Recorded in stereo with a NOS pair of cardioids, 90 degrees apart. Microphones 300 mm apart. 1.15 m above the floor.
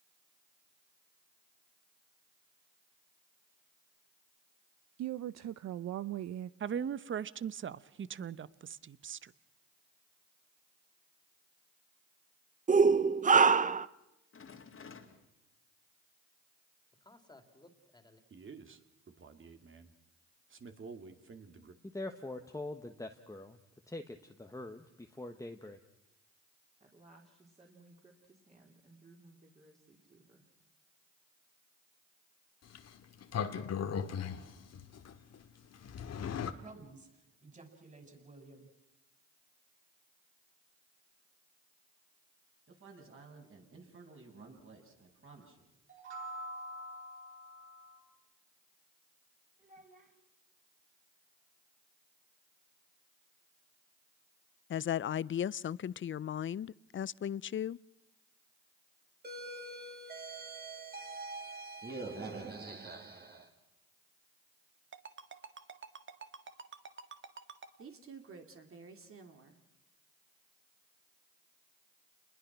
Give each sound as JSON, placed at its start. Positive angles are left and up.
{"t": 5.0, "sound": "a woman speaking", "azimuth_deg": -65, "distance_m": 0.7}
{"t": 6.6, "sound": "a woman speaking", "azimuth_deg": -40, "distance_m": 0.9}
{"t": 12.7, "sound": "a shout", "azimuth_deg": -25, "distance_m": 0.9}
{"t": 14.3, "sound": "a rattle", "azimuth_deg": 45, "distance_m": 2.5}
{"t": 16.9, "sound": "a man speaking", "azimuth_deg": 15, "distance_m": 3.0}
{"t": 18.3, "sound": "a man speaking", "azimuth_deg": -40, "distance_m": 2.5}
{"t": 21.8, "sound": "a man speaking", "azimuth_deg": 10, "distance_m": 1.2}
{"t": 26.8, "sound": "a woman speaking", "azimuth_deg": -20, "distance_m": 4.0}
{"t": 32.6, "sound": "a sliding door", "azimuth_deg": 60, "distance_m": 1.6}
{"t": 36.6, "sound": "a woman speaking", "azimuth_deg": -25, "distance_m": 6.5}
{"t": 42.7, "sound": "a man speaking", "azimuth_deg": -45, "distance_m": 7.5}
{"t": 45.9, "sound": "a chime", "azimuth_deg": -40, "distance_m": 9.5}
{"t": 49.6, "sound": "a child speaking", "azimuth_deg": -25, "distance_m": 4.5}
{"t": 54.7, "sound": "a woman speaking", "azimuth_deg": 40, "distance_m": 0.5}
{"t": 59.2, "sound": "a doorbell", "azimuth_deg": -35, "distance_m": 3.0}
{"t": 64.9, "sound": "a ringtone", "azimuth_deg": -40, "distance_m": 1.7}
{"t": 67.8, "sound": "a woman speaking", "azimuth_deg": -45, "distance_m": 2.5}